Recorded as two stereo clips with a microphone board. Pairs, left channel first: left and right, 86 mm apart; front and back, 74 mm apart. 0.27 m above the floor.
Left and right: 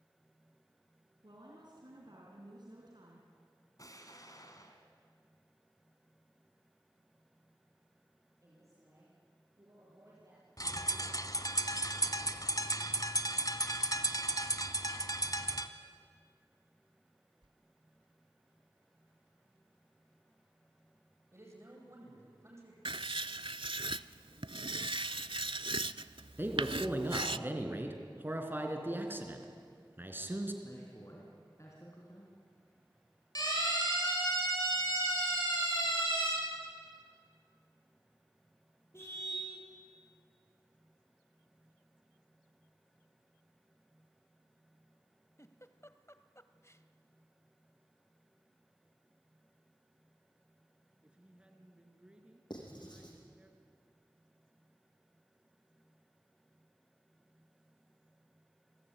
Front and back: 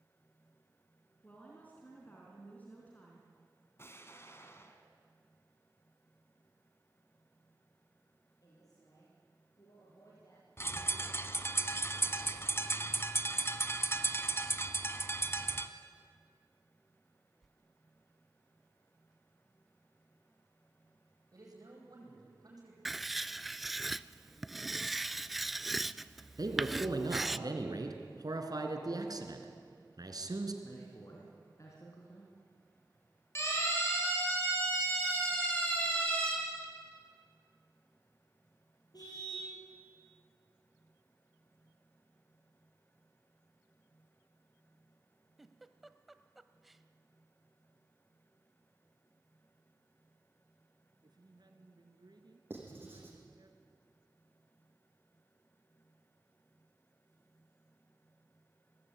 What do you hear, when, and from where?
1.2 s a woman speaking: 70° right, 4 m
3.8 s an explosion: 50° left, 2.5 m
8.4 s a woman speaking: 40° right, 7.5 m
10.6 s a bird: 50° left, 1.2 m
17.4 s a whoosh: 95° right, 0.8 m
21.3 s a man speaking: 145° right, 9.5 m
22.9 s writing: 90° right, 0.6 m
26.4 s a man speaking: 155° right, 3.5 m
30.6 s a man speaking: 40° left, 4 m
33.4 s a siren: 50° left, 7.5 m; by 36.3 s 75° left, 9 m
38.9 s a car horn: 30° left, 8 m
45.4 s a giggle: 90° left, 1.0 m
51.0 s a woman speaking: 170° right, 3.5 m
52.5 s writing: 120° left, 7 m